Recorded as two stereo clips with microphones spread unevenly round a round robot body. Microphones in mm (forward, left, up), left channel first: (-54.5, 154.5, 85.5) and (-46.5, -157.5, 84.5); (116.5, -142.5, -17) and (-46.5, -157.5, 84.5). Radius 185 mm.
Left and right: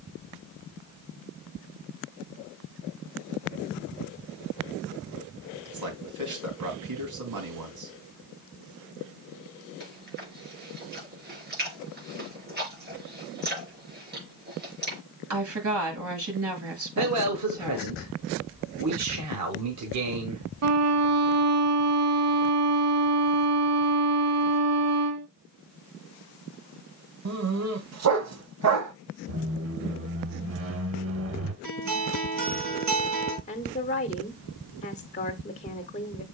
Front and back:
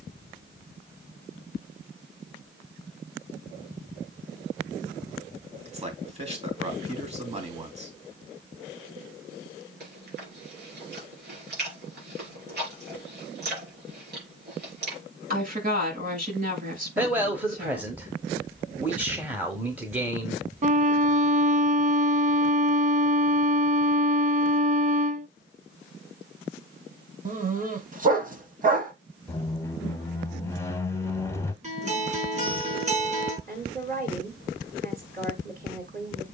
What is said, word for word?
It's like the fish that brought Peter some money once. I forgot, or I should never have spoken. Farewell for the present. We shall meet again. And the writing, asked Garth mechanically.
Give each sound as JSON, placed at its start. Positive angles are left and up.
{"t": 5.7, "sound": "a man speaking", "azimuth_deg": -110, "distance_m": 3.5}
{"t": 9.8, "sound": "chewing", "azimuth_deg": -150, "distance_m": 5.5}
{"t": 15.3, "sound": "a woman speaking", "azimuth_deg": -135, "distance_m": 6.5}
{"t": 17.0, "sound": "a man speaking", "azimuth_deg": -70, "distance_m": 1.5}
{"t": 20.6, "sound": "a violin", "azimuth_deg": -130, "distance_m": 0.7}
{"t": 27.2, "sound": "a dog barking", "azimuth_deg": -125, "distance_m": 1.5}
{"t": 29.3, "sound": "a squeak", "azimuth_deg": -45, "distance_m": 1.2}
{"t": 31.6, "sound": "a guitar", "azimuth_deg": -120, "distance_m": 3.5}
{"t": 33.5, "sound": "a woman speaking", "azimuth_deg": 125, "distance_m": 1.6}